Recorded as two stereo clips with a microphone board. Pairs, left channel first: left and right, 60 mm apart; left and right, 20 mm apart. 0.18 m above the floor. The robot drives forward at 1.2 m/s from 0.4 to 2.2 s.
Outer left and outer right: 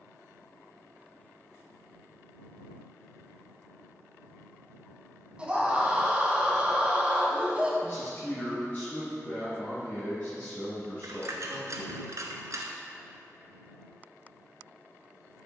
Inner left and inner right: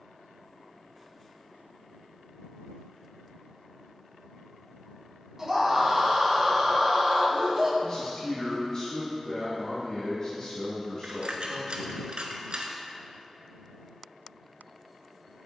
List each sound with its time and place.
5.4 s a scream: 20° right (ahead or behind), 1.1 m
7.8 s a man speaking: 25° left (ahead or behind), 1.4 m
11.0 s a dropped coin: 65° right (ahead or behind), 0.6 m